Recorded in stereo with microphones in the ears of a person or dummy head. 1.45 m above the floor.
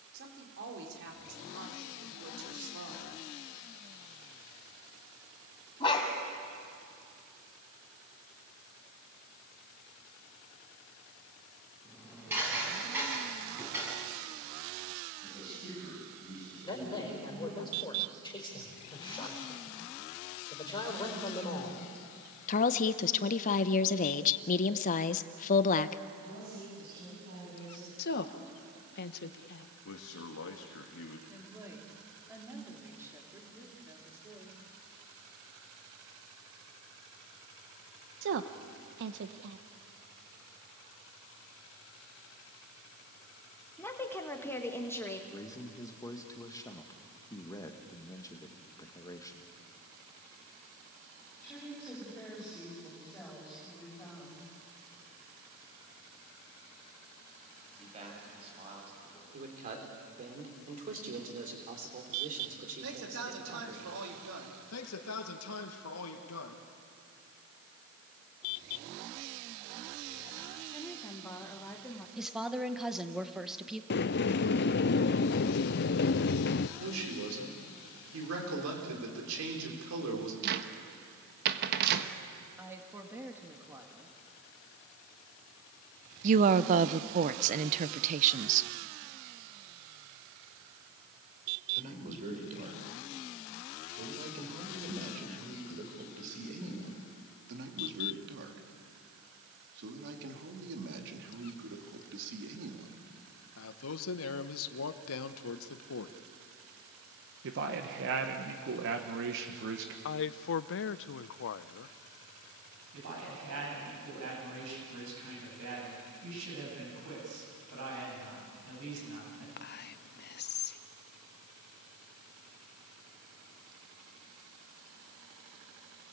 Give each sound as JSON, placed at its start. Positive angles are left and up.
{"t": 0.1, "sound": "a woman speaking", "side_deg": -60, "distance_m": 4.0}
{"t": 5.8, "sound": "a dog barking", "side_deg": 25, "distance_m": 3.5}
{"t": 11.8, "sound": "dishes clattering", "side_deg": -15, "distance_m": 8.5}
{"t": 15.2, "sound": "a man speaking", "side_deg": -45, "distance_m": 8.0}
{"t": 16.6, "sound": "a man speaking", "side_deg": 30, "distance_m": 4.5}
{"t": 22.5, "sound": "a woman speaking", "side_deg": 40, "distance_m": 1.0}
{"t": 26.2, "sound": "a woman speaking", "side_deg": -55, "distance_m": 9.0}
{"t": 28.0, "sound": "a woman speaking", "side_deg": 50, "distance_m": 1.6}
{"t": 29.9, "sound": "a man speaking", "side_deg": 75, "distance_m": 1.9}
{"t": 31.3, "sound": "a woman speaking", "side_deg": -15, "distance_m": 4.5}
{"t": 38.2, "sound": "a woman speaking", "side_deg": -65, "distance_m": 1.0}
{"t": 43.8, "sound": "a woman speaking", "side_deg": 15, "distance_m": 1.9}
{"t": 45.3, "sound": "a man speaking", "side_deg": 20, "distance_m": 1.8}
{"t": 51.4, "sound": "a woman speaking", "side_deg": 0, "distance_m": 8.5}
{"t": 57.7, "sound": "a man speaking", "side_deg": -35, "distance_m": 6.5}
{"t": 59.3, "sound": "a man speaking", "side_deg": -40, "distance_m": 3.5}
{"t": 62.8, "sound": "a man speaking", "side_deg": -75, "distance_m": 3.5}
{"t": 64.7, "sound": "a man speaking", "side_deg": 75, "distance_m": 2.0}
{"t": 70.7, "sound": "a woman speaking", "side_deg": 15, "distance_m": 1.8}
{"t": 72.2, "sound": "a woman speaking", "side_deg": -5, "distance_m": 1.4}
{"t": 73.9, "sound": "a sliding door", "side_deg": 55, "distance_m": 0.5}
{"t": 76.8, "sound": "a man speaking", "side_deg": -75, "distance_m": 4.5}
{"t": 80.4, "sound": "a cupboard door", "side_deg": -55, "distance_m": 1.4}
{"t": 82.6, "sound": "a man speaking", "side_deg": -15, "distance_m": 1.9}
{"t": 86.2, "sound": "a woman speaking", "side_deg": -40, "distance_m": 0.8}
{"t": 91.8, "sound": "a man speaking", "side_deg": -40, "distance_m": 5.0}
{"t": 97.5, "sound": "a man speaking", "side_deg": -60, "distance_m": 3.0}
{"t": 103.6, "sound": "a man speaking", "side_deg": 75, "distance_m": 1.1}
{"t": 107.4, "sound": "a man speaking", "side_deg": -60, "distance_m": 1.6}
{"t": 110.0, "sound": "a man speaking", "side_deg": 60, "distance_m": 0.6}
{"t": 112.9, "sound": "a man speaking", "side_deg": -80, "distance_m": 10.0}
{"t": 119.6, "sound": "whispering", "side_deg": 50, "distance_m": 0.7}